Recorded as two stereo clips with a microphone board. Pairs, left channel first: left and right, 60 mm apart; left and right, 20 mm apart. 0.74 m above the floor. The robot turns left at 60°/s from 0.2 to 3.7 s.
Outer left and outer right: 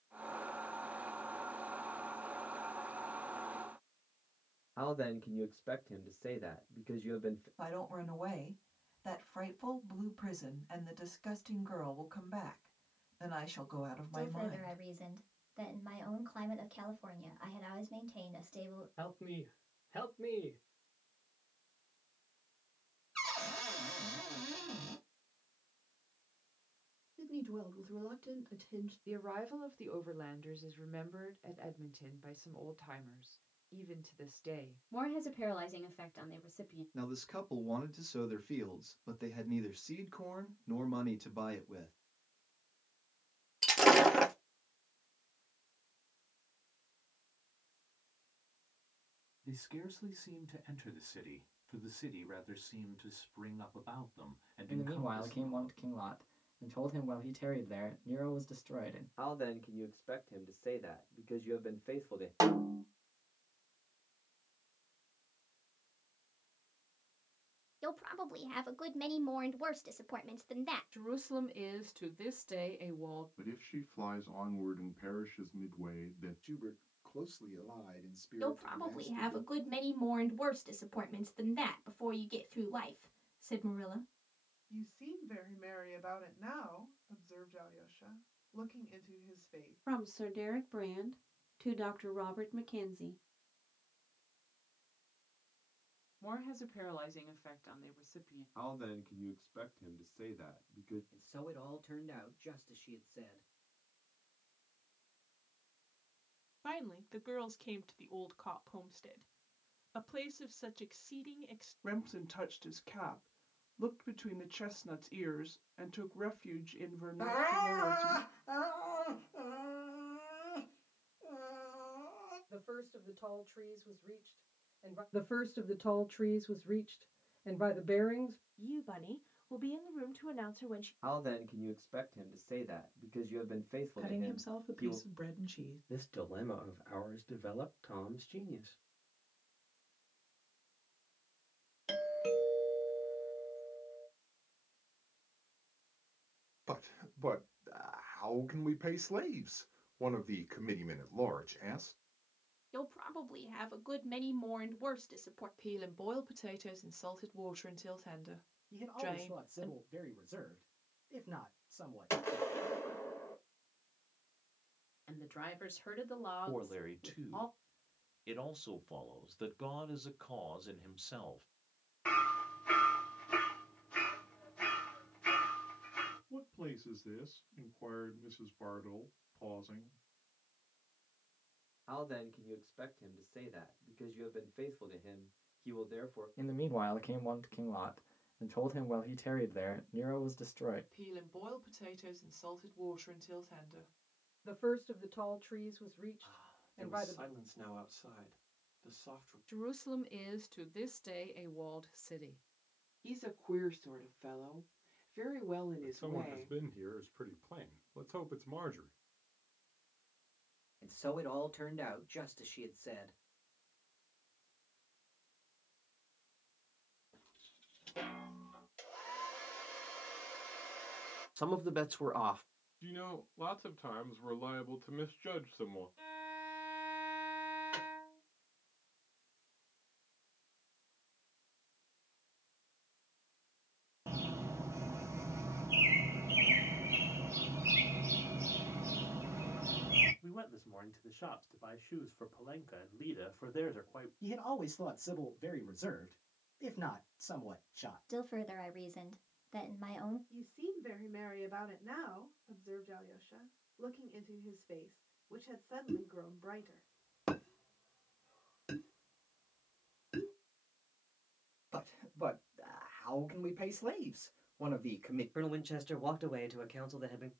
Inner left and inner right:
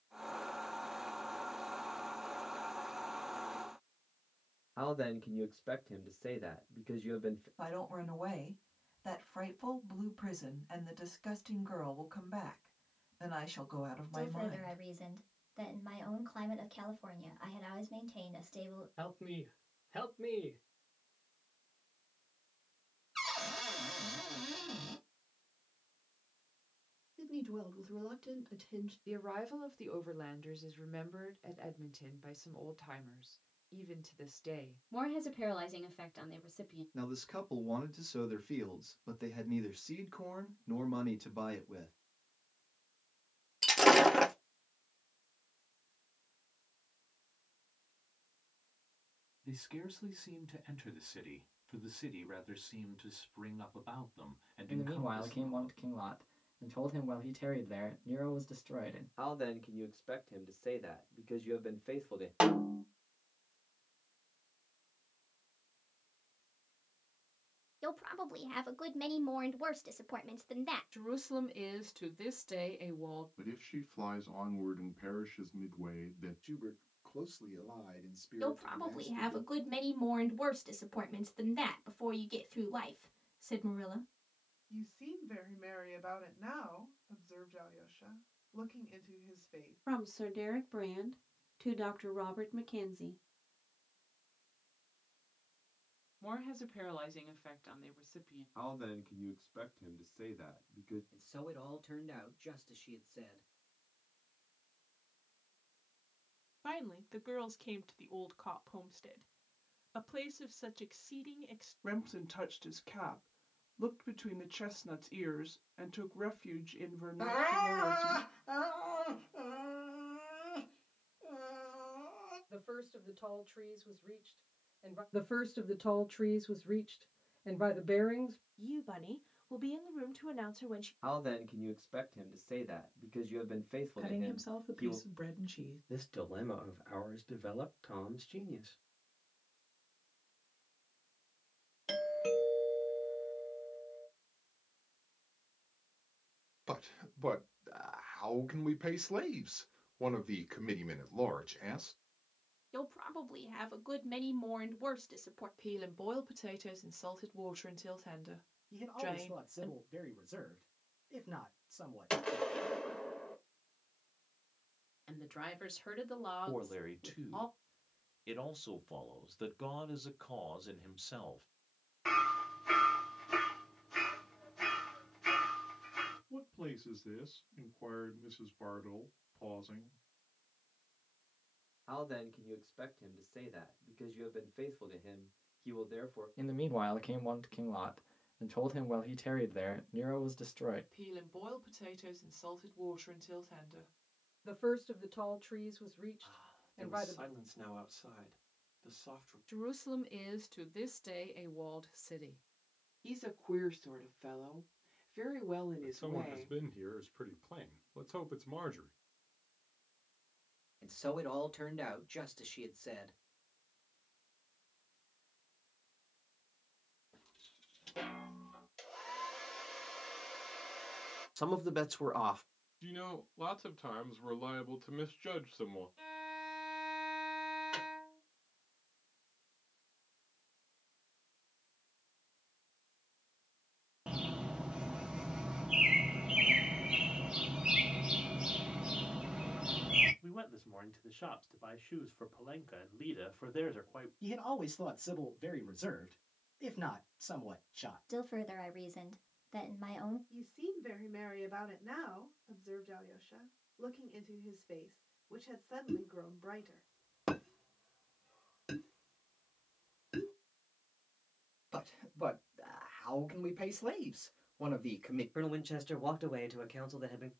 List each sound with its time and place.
4.8 s a man speaking: 25° left (ahead or behind), 0.6 m
7.6 s a woman speaking: 5° left (ahead or behind), 1.6 m
14.1 s a woman speaking: 20° right (ahead or behind), 1.3 m
19.0 s a man speaking: 35° left (ahead or behind), 1.0 m
23.1 s a cupboard door: 15° left (ahead or behind), 1.3 m
27.2 s a woman speaking: 30° right (ahead or behind), 1.2 m
29.1 s a woman speaking: 25° right (ahead or behind), 0.8 m
34.9 s a woman speaking: 25° left (ahead or behind), 0.8 m
36.9 s a man speaking: centre (ahead or behind), 0.9 m
43.6 s breaking glass: centre (ahead or behind), 0.7 m
49.4 s a man speaking: 40° right (ahead or behind), 1.5 m
54.7 s a man speaking: centre (ahead or behind), 1.8 m
59.2 s a man speaking: 35° left (ahead or behind), 0.9 m
62.4 s a snare drum: 75° right (ahead or behind), 0.6 m
67.8 s a woman speaking: centre (ahead or behind), 0.6 m
70.9 s a woman speaking: 20° right (ahead or behind), 0.8 m
73.4 s a man speaking: 30° left (ahead or behind), 1.3 m
76.4 s a man speaking: 5° left (ahead or behind), 0.9 m
78.4 s a woman speaking: 20° left (ahead or behind), 1.3 m
84.7 s a woman speaking: 10° left (ahead or behind), 1.5 m
89.9 s a woman speaking: 10° right (ahead or behind), 0.9 m
96.2 s a woman speaking: 55° left (ahead or behind), 0.9 m
98.5 s a man speaking: 5° left (ahead or behind), 1.8 m
101.1 s a man speaking: 30° left (ahead or behind), 1.1 m
106.6 s a woman speaking: 5° left (ahead or behind), 0.5 m
111.8 s a woman speaking: 10° left (ahead or behind), 0.8 m
117.2 s crying: 50° left (ahead or behind), 0.8 m
122.5 s a woman speaking: 50° right (ahead or behind), 1.2 m
125.1 s a woman speaking: 25° left (ahead or behind), 0.6 m
128.6 s a woman speaking: 30° left (ahead or behind), 0.6 m
131.0 s a man speaking: 55° right (ahead or behind), 1.5 m
134.0 s a woman speaking: centre (ahead or behind), 1.7 m
135.9 s a man speaking: 30° left (ahead or behind), 1.0 m
141.9 s a doorbell: centre (ahead or behind), 1.0 m
146.7 s a man speaking: 45° right (ahead or behind), 0.7 m
152.7 s a woman speaking: 15° left (ahead or behind), 0.7 m
155.6 s a woman speaking: 5° left (ahead or behind), 0.7 m
158.7 s a man speaking: 20° right (ahead or behind), 0.9 m
162.1 s a gunshot: 45° left (ahead or behind), 0.9 m
165.1 s a woman speaking: 35° left (ahead or behind), 1.0 m
166.5 s a man speaking: 10° right (ahead or behind), 0.7 m
172.1 s hammering: 15° left (ahead or behind), 0.8 m
176.3 s a man speaking: 20° left (ahead or behind), 1.5 m
181.9 s a man speaking: 10° right (ahead or behind), 1.0 m
186.4 s a man speaking: 45° left (ahead or behind), 0.6 m
190.9 s a woman speaking: 10° left (ahead or behind), 1.4 m
194.4 s a woman speaking: 25° left (ahead or behind), 0.9 m
196.2 s a man speaking: 20° right (ahead or behind), 1.3 m
199.5 s a woman speaking: 10° left (ahead or behind), 0.5 m
203.0 s a woman speaking: 15° right (ahead or behind), 1.1 m
205.8 s a man speaking: 35° right (ahead or behind), 0.6 m
210.8 s a man speaking: 35° left (ahead or behind), 0.8 m
217.1 s footsteps: 25° left (ahead or behind), 1.0 m; by 218.7 s 10° right (ahead or behind), 0.7 m
218.8 s a hair dryer: 20° left (ahead or behind), 1.1 m
221.4 s a man speaking: 20° right (ahead or behind), 0.5 m
222.8 s a man speaking: 35° left (ahead or behind), 0.6 m
226.0 s a violin: 25° right (ahead or behind), 1.3 m
227.7 s a microwave: 30° right (ahead or behind), 1.2 m
234.1 s a bird: 50° right (ahead or behind), 0.6 m
240.2 s a man speaking: 55° left (ahead or behind), 0.8 m
244.2 s a man speaking: 55° left (ahead or behind), 1.2 m
248.1 s a woman speaking: 10° left (ahead or behind), 0.6 m
250.3 s a woman speaking: 30° right (ahead or behind), 1.2 m
255.9 s a pop: 10° left (ahead or behind), 1.3 m
261.7 s a man speaking: 45° right (ahead or behind), 1.5 m
265.4 s a man speaking: 5° right (ahead or behind), 0.8 m